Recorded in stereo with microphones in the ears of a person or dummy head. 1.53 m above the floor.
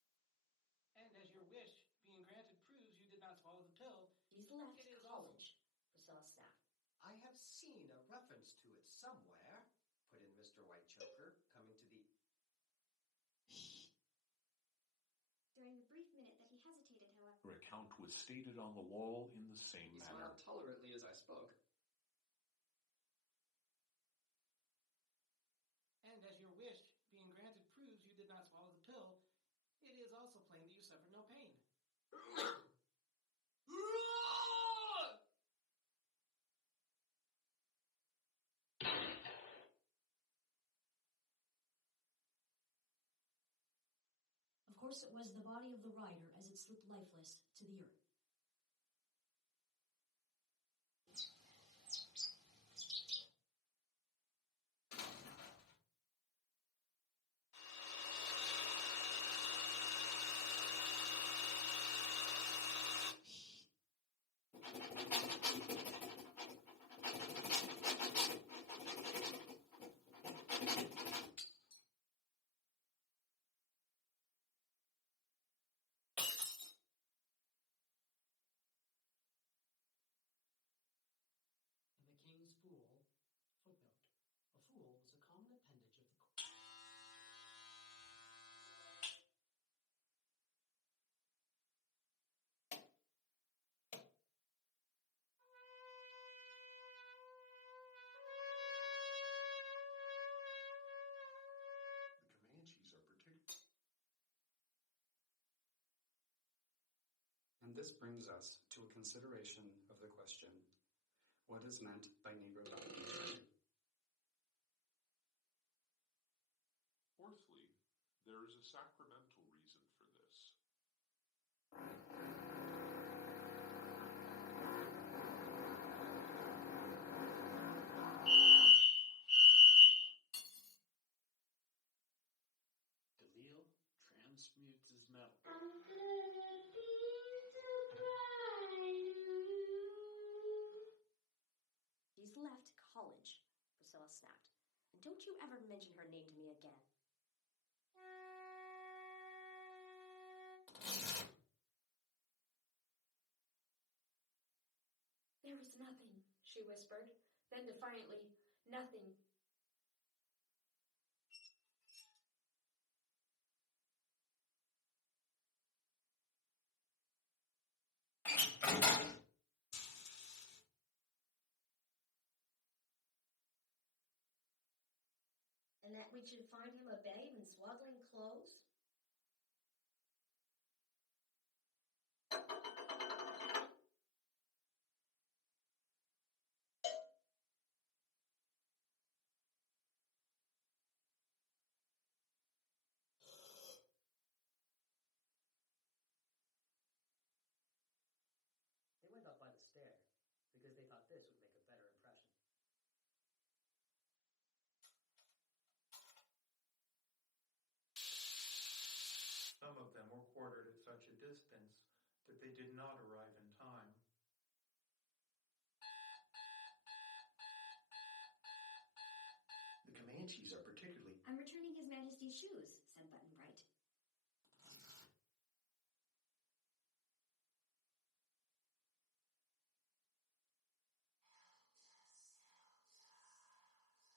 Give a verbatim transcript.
And as your wish being granted proves you did not swallow the pill... He's left college, Priscilla snapped. I have seen a reference to it somewhere, put in Mister Whitechoker, coming to the... Shh. During the brief minute that he hesitated, however... Her account was stated on the wall in the same he manner. He smiled tolerantly as I spoke. And as your wish being granted proves you did not swallow the pill, it is also plain that you suffered no pain. Of course, it was the body of the rider as it slipped lifeless to the earth. The King's Fool. Footnote. A fool was a common appendage of the court. The Comanches are particular. And this brings us to a consideration of the question, what is meant by Negro domination? Fourthly, there is a sacramental reason for this. Galil transmutes his metal. She's left college, Priscilla snapped. And don't you ever mention her name to me again. There was nothing, she whispered. Then defiantly, nothing. And that we should find him a babe in swaddling clothes? They went up by the stair because they thought this would make a better impression. Some of them were quartered at such a distance that they did not arrive in time. The Comanches are particularly... I'm returning His Majesty's shoes, said Button Bright.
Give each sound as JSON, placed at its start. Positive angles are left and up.
{"t": 0.9, "sound": "a man speaking", "side_deg": 5, "distance_m": 1.1}
{"t": 4.3, "sound": "a woman speaking", "side_deg": -55, "distance_m": 1.1}
{"t": 7.0, "sound": "a man speaking", "side_deg": 50, "distance_m": 1.4}
{"t": 11.0, "sound": "a cowbell", "side_deg": 75, "distance_m": 0.6}
{"t": 13.5, "sound": "breathing", "side_deg": 5, "distance_m": 1.4}
{"t": 15.6, "sound": "a woman speaking", "side_deg": -70, "distance_m": 0.9}
{"t": 17.4, "sound": "a man speaking", "side_deg": 15, "distance_m": 0.6}
{"t": 19.9, "sound": "a man speaking", "side_deg": -60, "distance_m": 0.8}
{"t": 26.0, "sound": "a man speaking", "side_deg": -55, "distance_m": 0.5}
{"t": 32.1, "sound": "a sneeze", "side_deg": 60, "distance_m": 1.1}
{"t": 33.7, "sound": "a shout", "side_deg": -40, "distance_m": 1.1}
{"t": 38.8, "sound": "a gunshot", "side_deg": 40, "distance_m": 1.5}
{"t": 44.7, "sound": "a woman speaking", "side_deg": -65, "distance_m": 1.4}
{"t": 51.1, "sound": "a bird", "side_deg": -35, "distance_m": 0.6}
{"t": 54.9, "sound": "an explosion", "side_deg": 55, "distance_m": 0.8}
{"t": 57.5, "sound": "a hair dryer", "side_deg": 45, "distance_m": 1.3}
{"t": 63.2, "sound": "breathing", "side_deg": -20, "distance_m": 0.8}
{"t": 64.5, "sound": "breathing", "side_deg": 10, "distance_m": 1.2}
{"t": 71.4, "sound": "breaking glass", "side_deg": 50, "distance_m": 1.6}
{"t": 76.2, "sound": "breaking glass", "side_deg": -5, "distance_m": 1.0}
{"t": 82.0, "sound": "a man speaking", "side_deg": 30, "distance_m": 1.5}
{"t": 86.4, "sound": "a buzzer", "side_deg": 45, "distance_m": 1.4}
{"t": 92.7, "sound": "an alarm", "side_deg": 35, "distance_m": 0.7}
{"t": 95.4, "sound": "a trumpet", "side_deg": -70, "distance_m": 1.4}
{"t": 98.1, "sound": "a trumpet", "side_deg": -65, "distance_m": 0.9}
{"t": 102.2, "sound": "a man speaking", "side_deg": 5, "distance_m": 1.2}
{"t": 103.5, "sound": "cutlery clinking", "side_deg": 65, "distance_m": 1.5}
{"t": 107.6, "sound": "a man speaking", "side_deg": -65, "distance_m": 1.1}
{"t": 112.7, "sound": "sawing", "side_deg": -75, "distance_m": 0.5}
{"t": 117.2, "sound": "a man speaking", "side_deg": 35, "distance_m": 0.6}
{"t": 121.7, "sound": "a drill", "side_deg": 55, "distance_m": 0.6}
{"t": 128.3, "sound": "a fire alarm", "side_deg": -5, "distance_m": 0.7}
{"t": 130.3, "sound": "cutlery clinking", "side_deg": 60, "distance_m": 1.5}
{"t": 133.2, "sound": "a man speaking", "side_deg": 0, "distance_m": 0.6}
{"t": 135.4, "sound": "singing", "side_deg": -55, "distance_m": 1.0}
{"t": 142.2, "sound": "a woman speaking", "side_deg": 70, "distance_m": 0.6}
{"t": 147.9, "sound": "a flute", "side_deg": -40, "distance_m": 1.6}
{"t": 150.7, "sound": "tearing paper", "side_deg": 10, "distance_m": 1.4}
{"t": 155.4, "sound": "a woman speaking", "side_deg": -45, "distance_m": 0.9}
{"t": 161.3, "sound": "a squeak", "side_deg": 50, "distance_m": 1.7}
{"t": 168.2, "sound": "a door slam", "side_deg": 15, "distance_m": 0.6}
{"t": 169.7, "sound": "frying", "side_deg": 75, "distance_m": 1.0}
{"t": 175.8, "sound": "a woman speaking", "side_deg": -65, "distance_m": 1.2}
{"t": 182.3, "sound": "dishes clattering", "side_deg": 30, "distance_m": 1.7}
{"t": 186.8, "sound": "a cowbell", "side_deg": 55, "distance_m": 0.7}
{"t": 193.2, "sound": "breathing", "side_deg": 35, "distance_m": 0.5}
{"t": 199.0, "sound": "a man speaking", "side_deg": -20, "distance_m": 1.0}
{"t": 204.8, "sound": "cutlery clinking", "side_deg": 50, "distance_m": 1.0}
{"t": 208.0, "sound": "frying", "side_deg": 0, "distance_m": 0.6}
{"t": 209.6, "sound": "a man speaking", "side_deg": -50, "distance_m": 1.1}
{"t": 215.8, "sound": "an alarm clock", "side_deg": 20, "distance_m": 1.9}
{"t": 219.8, "sound": "a man speaking", "side_deg": -45, "distance_m": 0.6}
{"t": 221.2, "sound": "a woman speaking", "side_deg": 80, "distance_m": 1.1}
{"t": 224.4, "sound": "tearing paper", "side_deg": -25, "distance_m": 1.0}
{"t": 231.2, "sound": "whispering", "side_deg": -35, "distance_m": 0.6}